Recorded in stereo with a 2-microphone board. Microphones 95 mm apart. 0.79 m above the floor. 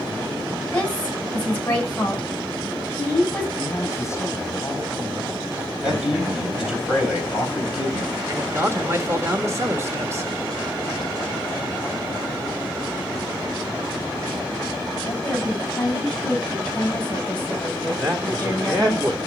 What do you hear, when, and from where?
0.7 s a woman speaking: 15° left (ahead or behind), 4.5 m
3.5 s a man speaking: 30° left (ahead or behind), 4.5 m
5.8 s a man speaking: 5° right (ahead or behind), 4 m
8.3 s a man speaking: 30° right (ahead or behind), 1.4 m
15.1 s a woman speaking: 15° left (ahead or behind), 5.5 m
18.0 s a man speaking: 50° right (ahead or behind), 3 m